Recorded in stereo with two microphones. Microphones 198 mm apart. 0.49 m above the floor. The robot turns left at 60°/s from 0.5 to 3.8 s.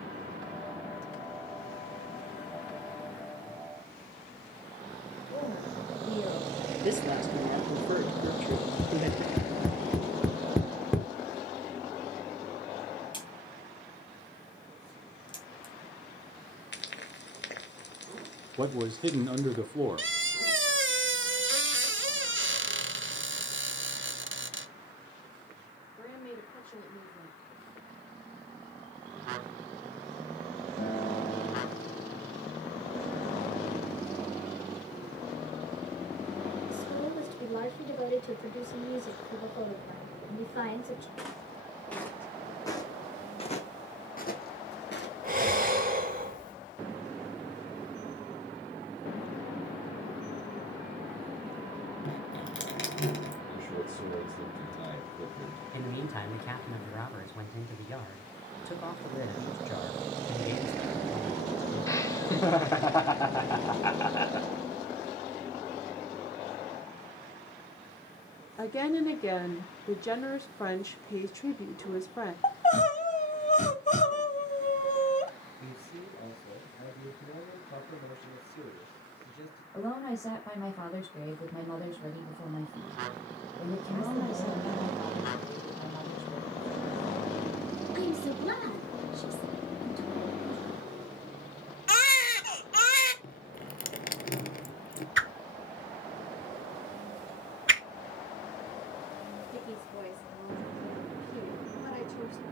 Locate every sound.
5.3 s a woman speaking: 35° left (ahead or behind), 2 m
6.8 s a woman speaking: 40° right (ahead or behind), 1.0 m
8.2 s tapping: centre (ahead or behind), 1.3 m
13.1 s a crack: 25° left (ahead or behind), 2 m
16.7 s frying: 65° left (ahead or behind), 1.2 m
18.6 s a man speaking: 25° right (ahead or behind), 0.9 m
20.0 s a squeak: 75° right (ahead or behind), 0.6 m
25.9 s a woman speaking: 10° left (ahead or behind), 1.8 m
30.8 s a guitar: 60° left (ahead or behind), 3 m
36.7 s a woman speaking: 65° left (ahead or behind), 2.5 m
41.2 s footsteps: centre (ahead or behind), 2 m; by 45.1 s 65° left (ahead or behind), 1.4 m
45.2 s breathing: 45° right (ahead or behind), 1.2 m
52.0 s dripping: 70° left (ahead or behind), 2.0 m
53.5 s a man speaking: 45° left (ahead or behind), 3 m
55.7 s a man speaking: 15° left (ahead or behind), 1.9 m
61.9 s laughter: 15° left (ahead or behind), 0.9 m
68.6 s a woman speaking: 15° left (ahead or behind), 1.0 m
72.4 s crying: 40° left (ahead or behind), 1.0 m
75.6 s a man speaking: 55° left (ahead or behind), 2.5 m
79.7 s a woman speaking: 15° left (ahead or behind), 3 m
83.9 s a woman speaking: 15° left (ahead or behind), 3.5 m
87.9 s a woman speaking: 50° left (ahead or behind), 4 m
91.9 s a baby crying: 50° left (ahead or behind), 0.8 m
93.2 s dripping: 45° left (ahead or behind), 0.6 m
95.2 s a whoosh: 80° right, 0.6 m
99.5 s a woman speaking: 45° left (ahead or behind), 4 m